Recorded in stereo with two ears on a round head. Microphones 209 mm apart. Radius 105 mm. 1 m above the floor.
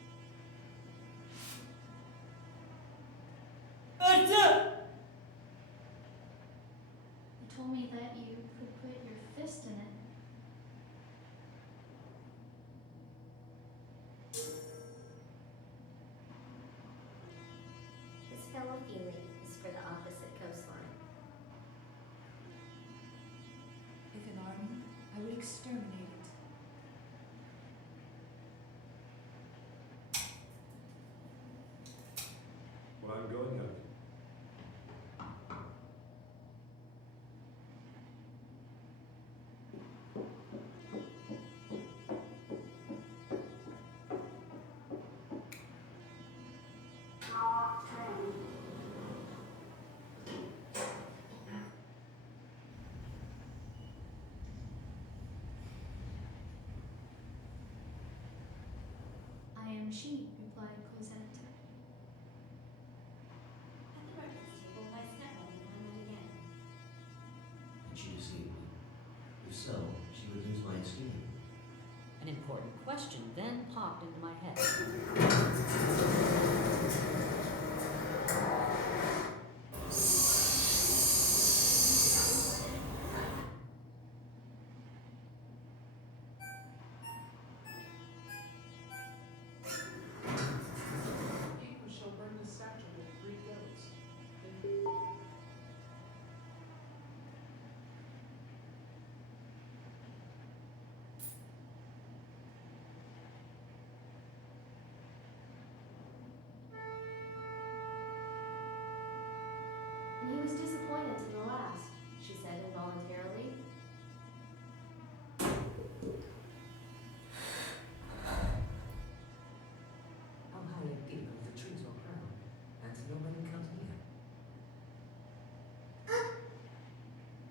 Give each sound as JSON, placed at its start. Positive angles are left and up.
{"t": 1.3, "sound": "a whoosh", "side_deg": -65, "distance_m": 2.0}
{"t": 4.0, "sound": "a scream", "side_deg": -15, "distance_m": 1.0}
{"t": 7.4, "sound": "a woman speaking", "side_deg": -65, "distance_m": 3.5}
{"t": 14.3, "sound": "a chime", "side_deg": 50, "distance_m": 1.5}
{"t": 18.3, "sound": "a woman speaking", "side_deg": -80, "distance_m": 2.0}
{"t": 24.1, "sound": "a woman speaking", "side_deg": -35, "distance_m": 1.3}
{"t": 30.1, "sound": "scissors", "side_deg": -80, "distance_m": 2.5}
{"t": 33.0, "sound": "a man speaking", "side_deg": -75, "distance_m": 1.5}
{"t": 34.6, "sound": "knocking", "side_deg": 25, "distance_m": 2.0}
{"t": 39.7, "sound": "running footsteps", "side_deg": 55, "distance_m": 1.8}
{"t": 45.5, "sound": "a finger snap", "side_deg": 40, "distance_m": 1.0}
{"t": 47.2, "sound": "a sliding door", "side_deg": -35, "distance_m": 1.9}
{"t": 52.7, "sound": "a camera shutter", "side_deg": -5, "distance_m": 2.5}
{"t": 59.5, "sound": "a woman speaking", "side_deg": -80, "distance_m": 1.3}
{"t": 63.9, "sound": "a woman speaking", "side_deg": -75, "distance_m": 3.5}
{"t": 67.8, "sound": "a man speaking", "side_deg": 40, "distance_m": 3.0}
{"t": 72.2, "sound": "a man speaking", "side_deg": -25, "distance_m": 0.7}
{"t": 74.6, "sound": "a sliding door", "side_deg": 40, "distance_m": 1.0}
{"t": 79.7, "sound": "a hiss", "side_deg": -85, "distance_m": 2.5}
{"t": 86.4, "sound": "a ringtone", "side_deg": 20, "distance_m": 1.6}
{"t": 89.6, "sound": "a sliding door", "side_deg": -65, "distance_m": 1.7}
{"t": 91.6, "sound": "a woman speaking", "side_deg": -70, "distance_m": 3.5}
{"t": 94.6, "sound": "an alarm", "side_deg": 50, "distance_m": 0.7}
{"t": 101.2, "sound": "a dropped coin", "side_deg": -50, "distance_m": 1.4}
{"t": 106.7, "sound": "a flute", "side_deg": -45, "distance_m": 1.5}
{"t": 110.2, "sound": "a woman speaking", "side_deg": -50, "distance_m": 1.1}
{"t": 115.4, "sound": "breathing", "side_deg": -65, "distance_m": 1.0}
{"t": 120.5, "sound": "a man speaking", "side_deg": 20, "distance_m": 3.5}
{"t": 126.1, "sound": "a gasp", "side_deg": -65, "distance_m": 1.3}